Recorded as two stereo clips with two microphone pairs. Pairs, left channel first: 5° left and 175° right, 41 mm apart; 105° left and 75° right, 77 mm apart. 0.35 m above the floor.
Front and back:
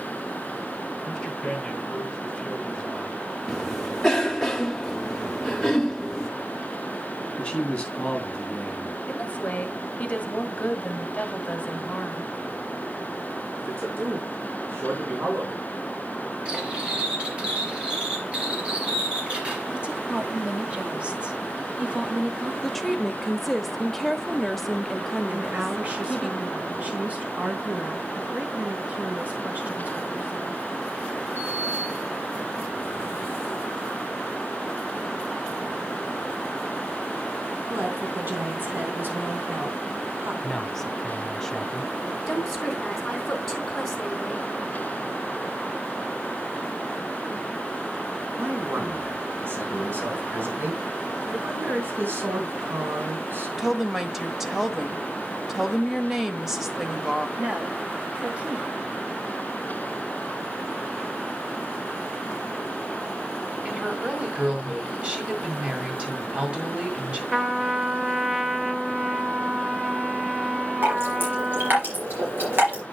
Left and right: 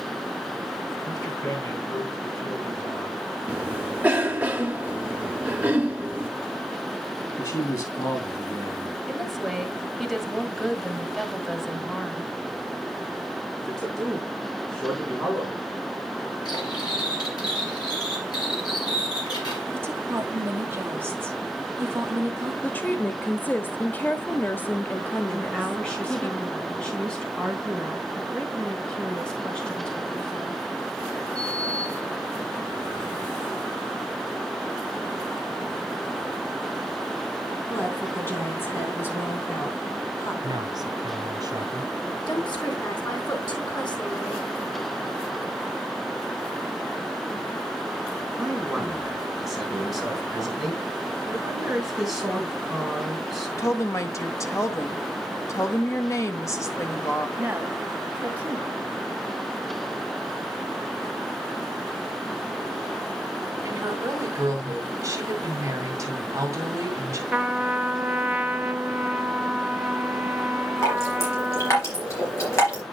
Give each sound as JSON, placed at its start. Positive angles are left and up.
{"t": 1.1, "sound": "a man speaking", "azimuth_deg": 80, "distance_m": 3.0}
{"t": 3.5, "sound": "a cough", "azimuth_deg": -80, "distance_m": 0.8}
{"t": 7.4, "sound": "a man speaking", "azimuth_deg": 70, "distance_m": 3.0}
{"t": 9.1, "sound": "a woman speaking", "azimuth_deg": 15, "distance_m": 1.1}
{"t": 13.6, "sound": "a man speaking", "azimuth_deg": -175, "distance_m": 4.5}
{"t": 16.4, "sound": "cutlery clinking", "azimuth_deg": 125, "distance_m": 4.0}
{"t": 19.7, "sound": "a woman speaking", "azimuth_deg": -125, "distance_m": 1.5}
{"t": 22.6, "sound": "a woman speaking", "azimuth_deg": 95, "distance_m": 0.8}
{"t": 25.3, "sound": "a woman speaking", "azimuth_deg": 175, "distance_m": 1.6}
{"t": 31.4, "sound": "a sliding door", "azimuth_deg": 175, "distance_m": 7.5}
{"t": 37.7, "sound": "a woman speaking", "azimuth_deg": 160, "distance_m": 4.0}
{"t": 40.4, "sound": "a man speaking", "azimuth_deg": -80, "distance_m": 1.5}
{"t": 42.3, "sound": "a woman speaking", "azimuth_deg": 95, "distance_m": 4.0}
{"t": 48.4, "sound": "a man speaking", "azimuth_deg": -165, "distance_m": 4.5}
{"t": 53.6, "sound": "a woman speaking", "azimuth_deg": 110, "distance_m": 1.1}
{"t": 57.4, "sound": "a woman speaking", "azimuth_deg": -135, "distance_m": 1.6}
{"t": 63.6, "sound": "a woman speaking", "azimuth_deg": -120, "distance_m": 2.5}
{"t": 67.3, "sound": "a trumpet", "azimuth_deg": -105, "distance_m": 0.7}
{"t": 70.8, "sound": "dripping", "azimuth_deg": 155, "distance_m": 4.0}